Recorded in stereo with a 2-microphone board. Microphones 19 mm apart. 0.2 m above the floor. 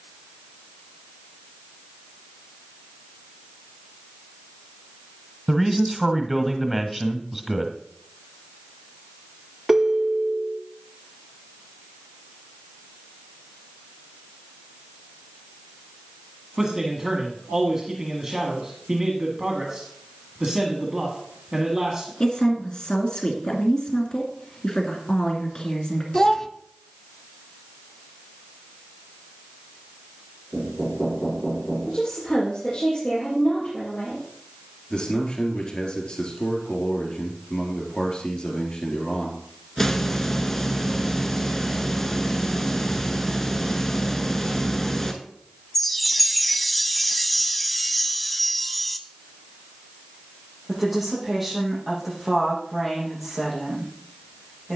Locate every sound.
5.5 s a man speaking: 15° right (ahead or behind), 1.1 m
9.7 s a ringtone: 25° right (ahead or behind), 0.6 m
16.6 s a man speaking: 25° right (ahead or behind), 1.7 m
22.2 s a woman speaking: 45° left (ahead or behind), 2.5 m
26.1 s a child speaking: 25° left (ahead or behind), 0.7 m
30.5 s knocking: 5° right (ahead or behind), 6 m
31.9 s a woman speaking: 35° left (ahead or behind), 4.5 m
34.9 s a man speaking: 55° left (ahead or behind), 3 m
39.8 s a hiss: 25° left (ahead or behind), 1.2 m
45.8 s a chime: centre (ahead or behind), 0.7 m
50.7 s a woman speaking: 5° right (ahead or behind), 7.5 m